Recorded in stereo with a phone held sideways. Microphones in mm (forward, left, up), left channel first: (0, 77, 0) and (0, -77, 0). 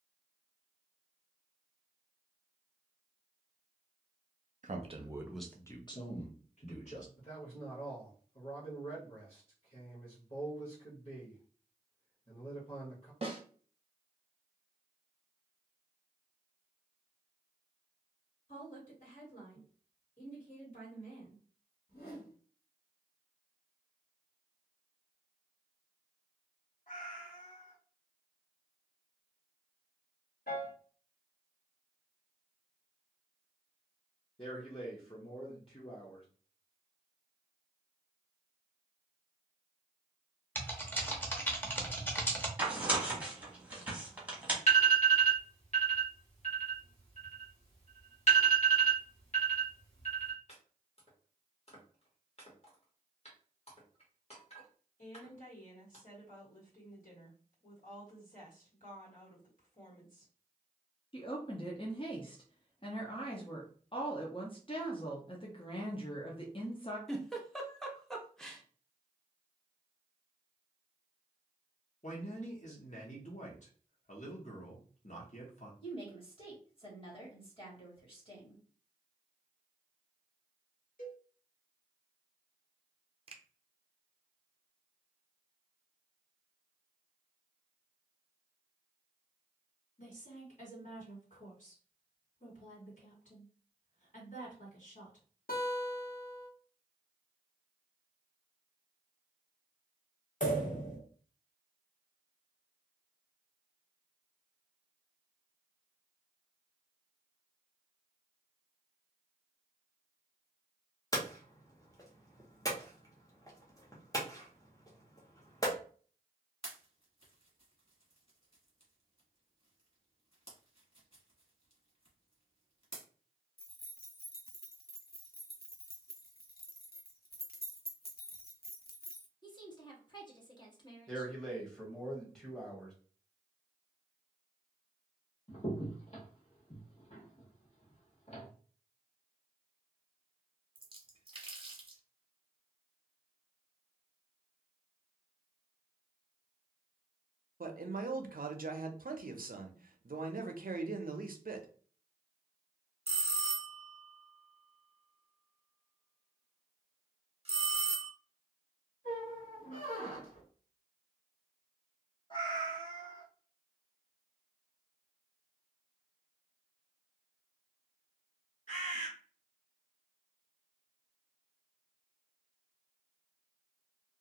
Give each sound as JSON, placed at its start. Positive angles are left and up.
{"t": 4.6, "sound": "a man speaking", "side_deg": -55, "distance_m": 0.6}
{"t": 7.2, "sound": "a man speaking", "side_deg": 40, "distance_m": 0.9}
{"t": 13.2, "sound": "a snare drum", "side_deg": -40, "distance_m": 0.7}
{"t": 18.5, "sound": "a woman speaking", "side_deg": 55, "distance_m": 1.6}
{"t": 21.9, "sound": "a whoosh", "side_deg": 80, "distance_m": 1.4}
{"t": 26.9, "sound": "a cat meowing", "side_deg": 55, "distance_m": 1.2}
{"t": 30.5, "sound": "a piano", "side_deg": 80, "distance_m": 1.2}
{"t": 34.4, "sound": "a man speaking", "side_deg": 35, "distance_m": 0.6}
{"t": 40.5, "sound": "typing on a keyboard", "side_deg": 15, "distance_m": 0.6}
{"t": 42.6, "sound": "tearing paper", "side_deg": -10, "distance_m": 1.0}
{"t": 44.7, "sound": "an alarm", "side_deg": 50, "distance_m": 1.2}
{"t": 50.5, "sound": "chopping", "side_deg": 45, "distance_m": 1.2}
{"t": 55.0, "sound": "a woman speaking", "side_deg": 60, "distance_m": 1.5}
{"t": 61.1, "sound": "a woman speaking", "side_deg": 35, "distance_m": 0.5}
{"t": 67.1, "sound": "a giggle", "side_deg": 5, "distance_m": 0.6}
{"t": 72.0, "sound": "a man speaking", "side_deg": 50, "distance_m": 0.8}
{"t": 75.8, "sound": "a woman speaking", "side_deg": 35, "distance_m": 1.4}
{"t": 81.0, "sound": "a cowbell", "side_deg": 60, "distance_m": 1.1}
{"t": 83.3, "sound": "a finger snap", "side_deg": -40, "distance_m": 0.5}
{"t": 90.0, "sound": "a woman speaking", "side_deg": 55, "distance_m": 1.8}
{"t": 95.5, "sound": "a guitar", "side_deg": 70, "distance_m": 1.0}
{"t": 100.4, "sound": "a pop", "side_deg": 55, "distance_m": 1.3}
{"t": 111.1, "sound": "hammering", "side_deg": 20, "distance_m": 0.8}
{"t": 116.6, "sound": "a pop", "side_deg": 40, "distance_m": 1.2}
{"t": 123.6, "sound": "keys jangling", "side_deg": 85, "distance_m": 0.6}
{"t": 129.4, "sound": "a woman speaking", "side_deg": 30, "distance_m": 0.8}
{"t": 131.1, "sound": "a man speaking", "side_deg": 5, "distance_m": 1.3}
{"t": 135.5, "sound": "a crack", "side_deg": 45, "distance_m": 1.1}
{"t": 140.8, "sound": "a splash", "side_deg": -35, "distance_m": 0.6}
{"t": 147.6, "sound": "a man speaking", "side_deg": -65, "distance_m": 0.5}
{"t": 153.1, "sound": "a bell", "side_deg": -40, "distance_m": 0.8}
{"t": 159.0, "sound": "a squeak", "side_deg": 60, "distance_m": 1.6}
{"t": 162.3, "sound": "a cat meowing", "side_deg": 30, "distance_m": 0.7}
{"t": 168.7, "sound": "a bird", "side_deg": 60, "distance_m": 1.5}